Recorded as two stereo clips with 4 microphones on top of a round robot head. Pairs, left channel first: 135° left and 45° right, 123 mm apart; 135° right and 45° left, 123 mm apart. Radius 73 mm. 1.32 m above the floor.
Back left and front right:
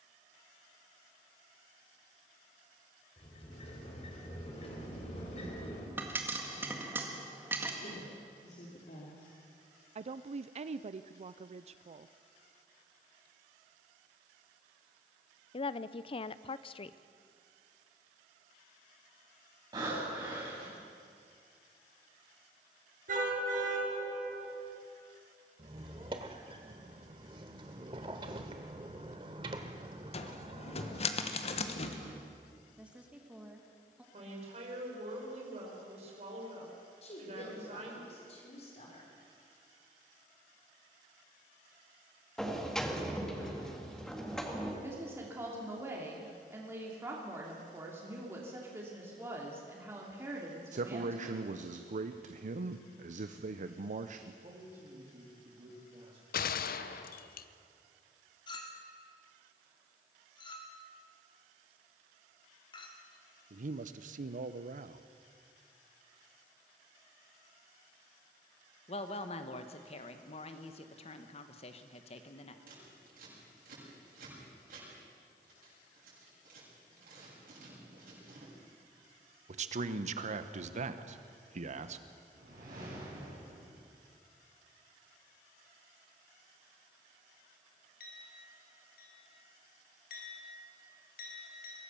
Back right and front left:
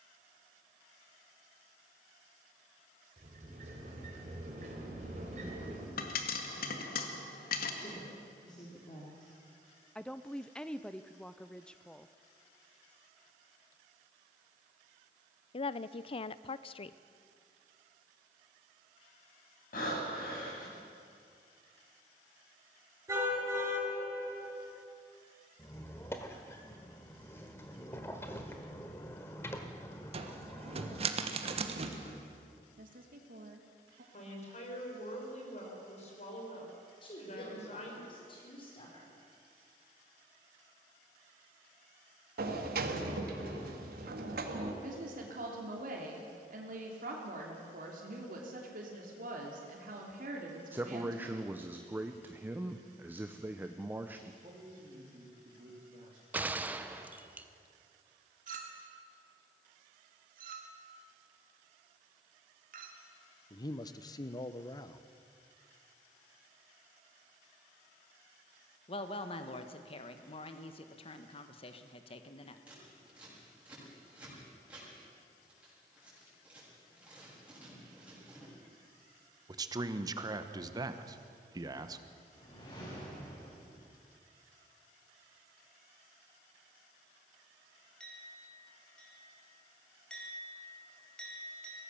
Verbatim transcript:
Here, this is the bag. I don't believe anybody could walk a ridgepole. eleven if you can at Park Street. Just as before. My entire worldly wealth was swallowed up. She and really I resigned. Thought he was too stubborn. Business had called him away, and Lady Throckmorton, of course, knew what such business was and how imperative its separation was as great to him as if they had marched. What is the, the good master? And he must have seen all the row. Well, well, my lord, said Perry, more uneasy at the turn the conversation had taken the next. What strange craft is that? He asked.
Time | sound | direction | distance
3.2 | a sliding door | 85° left | 3.5 m
6.0 | a pop | 125° right | 1.9 m
7.8 | a woman speaking | 170° left | 3 m
9.9 | a woman speaking | 50° right | 0.5 m
15.5 | a woman speaking | straight behind | 0.6 m
19.7 | breathing | 110° right | 8.5 m
23.1 | a car horn | 20° right | 9 m
25.6 | a squeak | 70° right | 1.1 m
30.1 | a cupboard door | 90° left | 1.3 m
32.8 | a woman speaking | 35° left | 1.9 m
34.1 | a woman speaking | 90° right | 5 m
37.0 | a woman speaking | 175° left | 5.5 m
42.4 | a sliding door | 45° left | 2 m
44.8 | a woman speaking | 25° left | 2.5 m
50.7 | a man speaking | 25° right | 0.8 m
54.4 | a man speaking | straight ahead | 3 m
56.3 | a gunshot | 125° left | 0.7 m
58.5 | a clink | 75° left | 1.9 m
63.5 | a man speaking | 70° right | 0.9 m
68.9 | a woman speaking | straight behind | 1.1 m
72.7 | scissors | 30° right | 8 m
79.5 | a man speaking | 15° right | 1.1 m
82.3 | a whoosh | 75° right | 7.5 m
88.0 | a clink | 145° left | 4 m